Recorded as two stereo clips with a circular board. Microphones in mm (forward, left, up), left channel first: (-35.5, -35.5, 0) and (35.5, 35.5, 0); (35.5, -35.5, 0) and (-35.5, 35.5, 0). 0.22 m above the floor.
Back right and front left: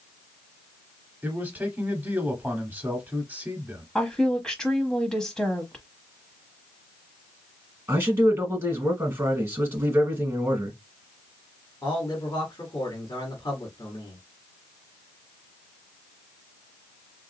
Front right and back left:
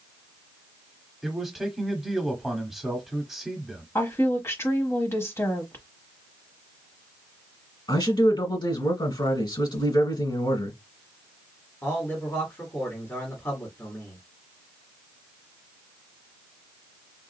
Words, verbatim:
It was taking a deal upon himself to exceed them. I feel extremely disturbed. I should do a double day's work on Friday so as to leave everything in order. All LibriVox recordings are in the public domain.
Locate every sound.
1.2 s a man speaking: 50° left, 1.0 m
4.0 s a woman speaking: 60° right, 1.0 m
7.9 s a man speaking: 20° right, 1.6 m
11.8 s a man speaking: 100° right, 1.4 m